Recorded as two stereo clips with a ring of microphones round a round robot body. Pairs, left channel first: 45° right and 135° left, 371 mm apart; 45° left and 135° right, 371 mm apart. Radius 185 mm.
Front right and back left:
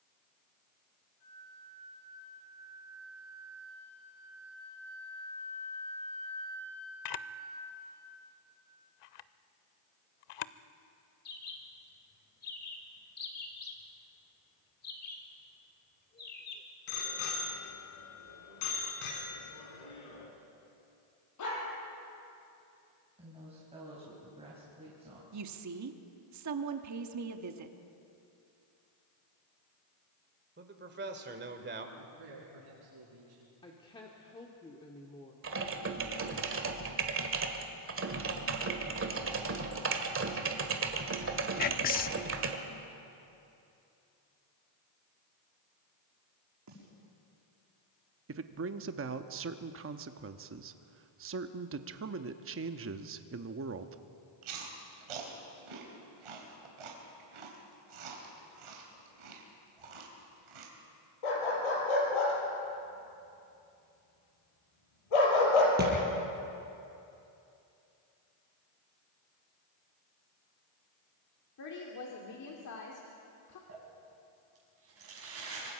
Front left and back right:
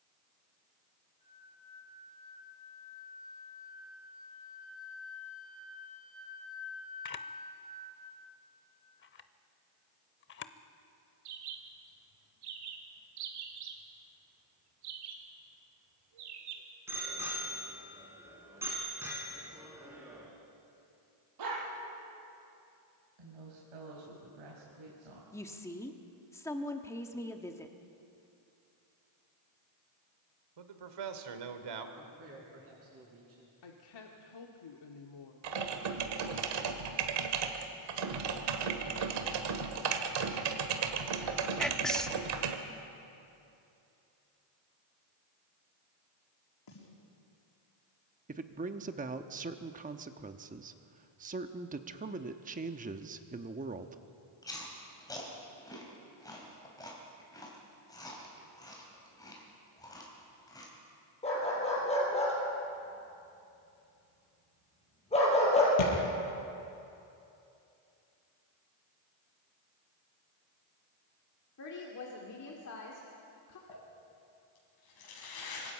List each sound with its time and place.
1.2 s a flute: 30° right, 10 m
7.0 s a camera shutter: 20° right, 0.6 m
11.2 s a bird: 110° right, 2 m
16.9 s a bicycle bell: 50° right, 4 m
21.4 s a dog barking: 95° right, 5.5 m
23.2 s a woman speaking: 150° right, 5 m
25.3 s a woman speaking: 125° left, 1.2 m
30.6 s a man speaking: 160° right, 2 m
32.0 s a man speaking: 170° left, 8.5 m
33.6 s a woman speaking: 30° left, 1.6 m
35.4 s typing on a keyboard: 165° right, 1.7 m
41.6 s whispering: 40° right, 0.5 m
46.7 s a snare drum: 85° left, 7 m
48.3 s a man speaking: 165° left, 0.9 m
54.4 s chewing: 125° left, 4 m
61.2 s a dog barking: 30° right, 5.5 m
65.8 s a thud: 70° left, 4.5 m
71.6 s a woman speaking: straight ahead, 2 m
73.7 s crumpling: 80° left, 6 m